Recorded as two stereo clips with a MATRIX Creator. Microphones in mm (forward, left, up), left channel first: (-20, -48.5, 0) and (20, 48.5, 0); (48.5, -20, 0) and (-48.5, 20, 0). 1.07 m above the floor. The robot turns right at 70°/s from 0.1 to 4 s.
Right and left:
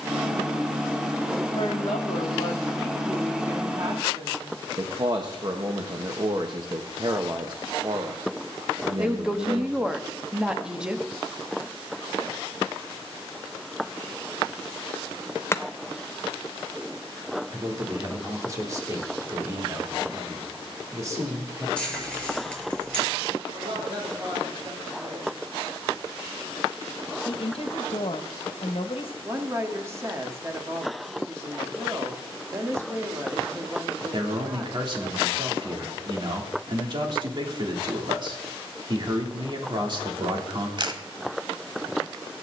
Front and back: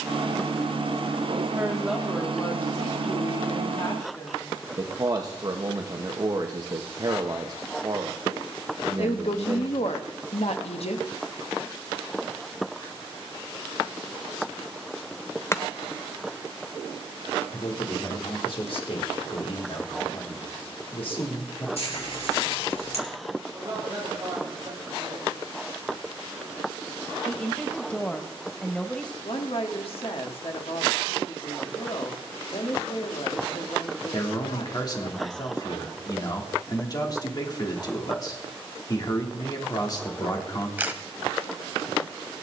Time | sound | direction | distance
1.5 | a woman speaking | 140° right | 2.5 m
4.8 | a man speaking | 110° left | 1.3 m
9.0 | a woman speaking | 15° right | 1.4 m
15.5 | chopping | 65° right | 0.9 m
17.5 | a man speaking | 10° left | 3 m
21.8 | frying | 30° right | 7.5 m
23.5 | a man speaking | 110° left | 7 m
27.2 | a woman speaking | 100° right | 1.6 m
29.2 | a woman speaking | 5° left | 2.0 m
34.1 | a man speaking | 25° left | 3 m
40.8 | a camera shutter | 90° left | 1.3 m